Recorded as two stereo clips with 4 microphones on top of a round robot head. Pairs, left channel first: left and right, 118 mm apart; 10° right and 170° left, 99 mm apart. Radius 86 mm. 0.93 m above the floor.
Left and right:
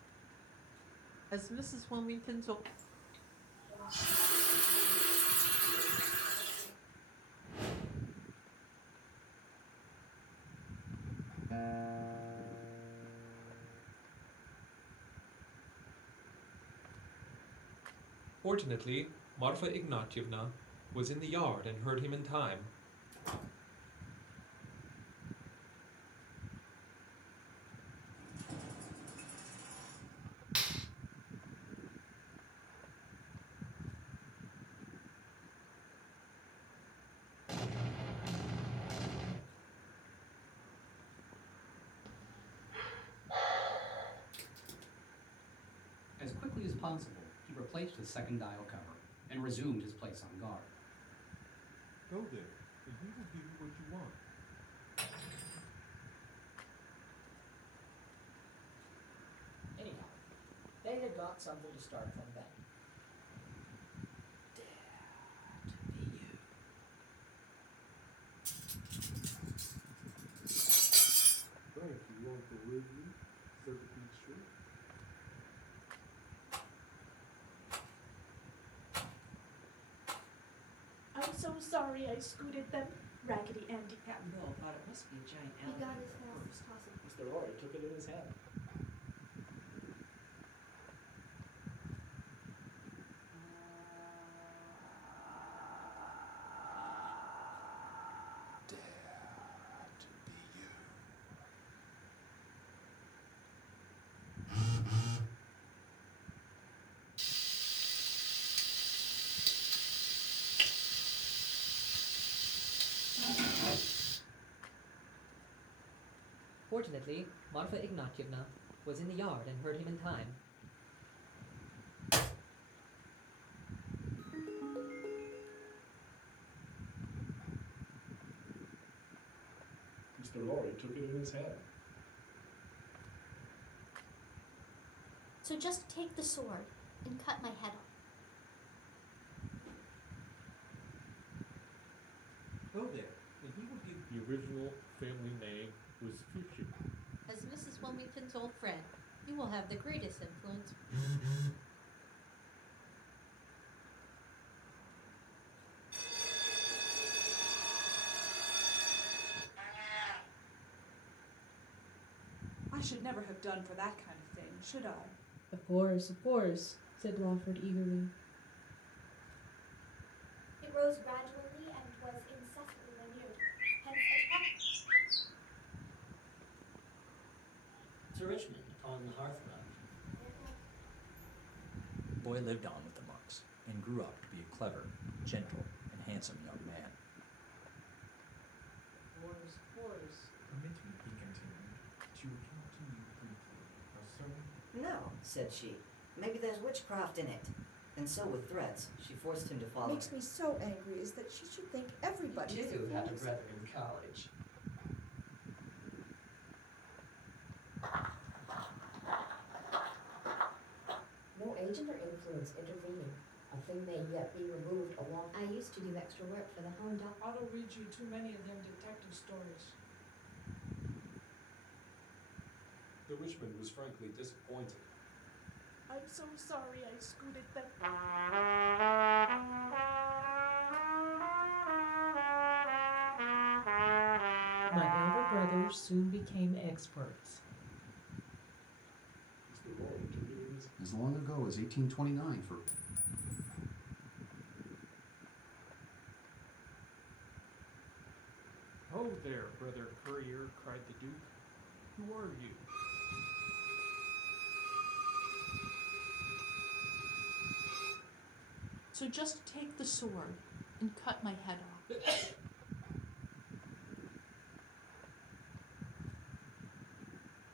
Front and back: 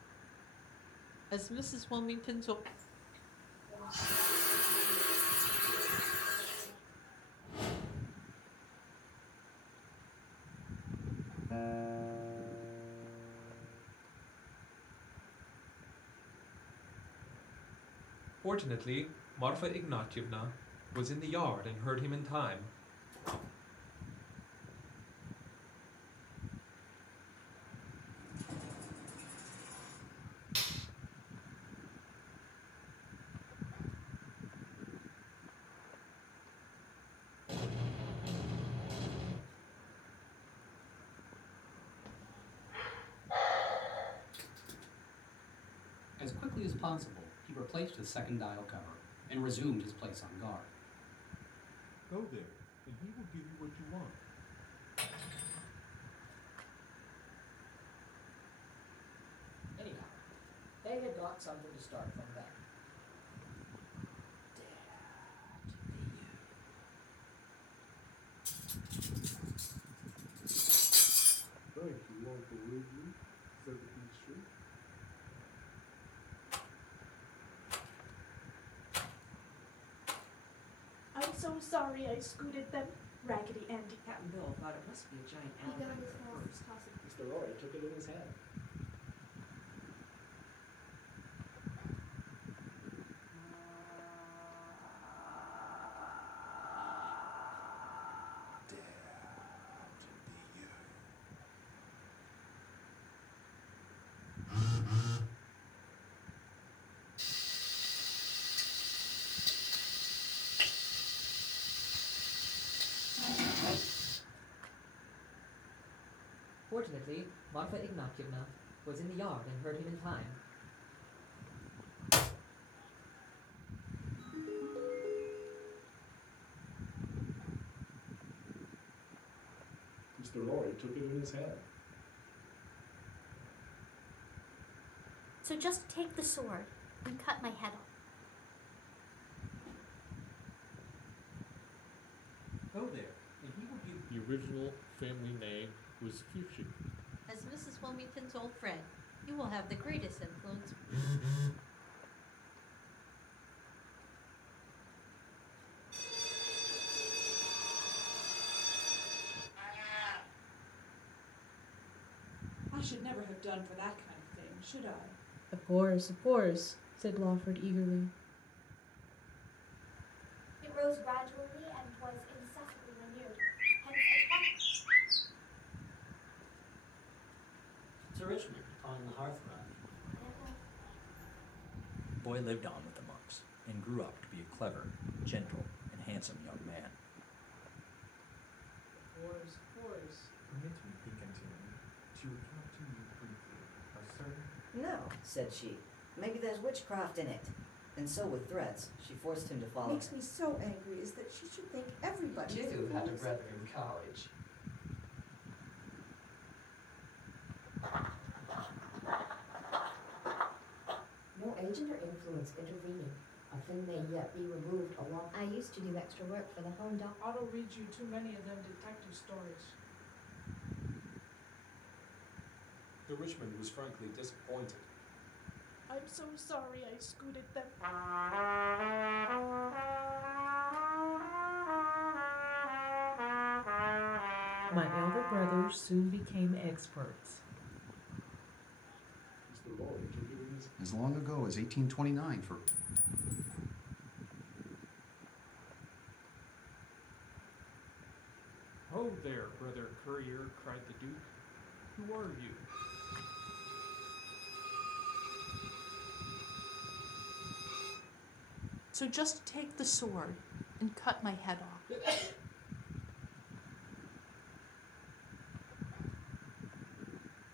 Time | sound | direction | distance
1.3 | a woman speaking | 20° right | 0.5 m
2.6 | a running tap | 115° right | 1.6 m
7.4 | a whoosh | 15° right | 1.1 m
11.5 | a guitar | 80° right | 0.9 m
18.4 | a man speaking | 105° right | 0.8 m
23.1 | a splash | 95° right | 1.7 m
28.1 | keys jangling | 75° right | 1.8 m
30.6 | a clap | 170° right | 1.1 m
37.5 | an explosion | 175° right | 1.6 m
42.0 | breathing | 65° right | 1.3 m
44.3 | a crack | 100° right | 2 m
46.2 | a man speaking | 5° left | 1.2 m
52.1 | a man speaking | 40° right | 0.5 m
55.0 | cutlery clinking | 50° right | 2.5 m
59.8 | a man speaking | 110° right | 2.5 m
64.5 | whispering | 120° right | 1.6 m
68.5 | cutlery clinking | 60° right | 1.9 m
71.8 | a man speaking | 55° right | 1.0 m
76.5 | a rattle | 25° right | 0.7 m
81.1 | a woman speaking | 85° right | 2.0 m
84.0 | a woman speaking | 75° right | 1.9 m
85.7 | a woman speaking | 85° right | 1.5 m
87.0 | a man speaking | 105° right | 1.9 m
93.3 | frying | 55° right | 1.4 m
98.7 | whispering | 135° right | 0.6 m
104.5 | a phone buzzing | 105° right | 1.2 m
107.2 | frying | 115° right | 1.4 m
113.2 | a drawer | 105° right | 1.3 m
116.7 | a man speaking | 115° right | 0.5 m
122.1 | a clap | 10° right | 1.2 m
124.2 | a ringtone | 165° right | 0.8 m
130.2 | a man speaking | 95° right | 2 m
135.4 | a woman speaking | 110° left | 0.7 m
139.6 | a whoosh | 95° right | 2 m
142.7 | a man speaking | 55° right | 1.2 m
144.1 | a man speaking | 15° right | 0.5 m
147.3 | a woman speaking | 110° right | 0.8 m
150.9 | a phone buzzing | 45° right | 2.5 m
155.9 | a bell | 165° right | 0.8 m
159.6 | a cat meowing | 60° right | 2.5 m
162.7 | a woman speaking | 155° right | 1.2 m
165.5 | a woman speaking | 80° left | 0.6 m
170.6 | a woman speaking | 105° right | 2.5 m
173.4 | a bird | 75° left | 0.6 m
178.1 | a man speaking | 95° right | 2.5 m
179.9 | a child speaking | 60° right | 2 m
182.2 | a man speaking | 55° right | 0.6 m
188.9 | a woman speaking | 50° right | 1.6 m
190.5 | a man speaking | 70° right | 1.7 m
194.7 | a man speaking | 100° right | 1.9 m
199.8 | a woman speaking | 140° right | 1.0 m
202.3 | a woman speaking | 105° right | 2.5 m
207.8 | running footsteps | 170° right | 1.4 m
211.3 | a woman speaking | 90° right | 2.5 m
215.3 | a woman speaking | 65° right | 2.5 m
217.2 | a woman speaking | 85° right | 2.5 m
223.1 | a man speaking | 40° left | 1.1 m
225.9 | a woman speaking | 35° right | 0.5 m
227.8 | a trumpet | 105° right | 0.5 m
234.7 | a woman speaking | 115° left | 0.7 m
239.5 | a man speaking | 65° right | 2 m
240.8 | a man speaking | 75° left | 0.9 m
242.7 | a clink | 20° left | 0.8 m
248.9 | a man speaking | 40° right | 0.6 m
252.7 | a violin | 105° right | 2 m
258.9 | a woman speaking | 45° left | 0.6 m
261.9 | a sneeze | 120° right | 1.7 m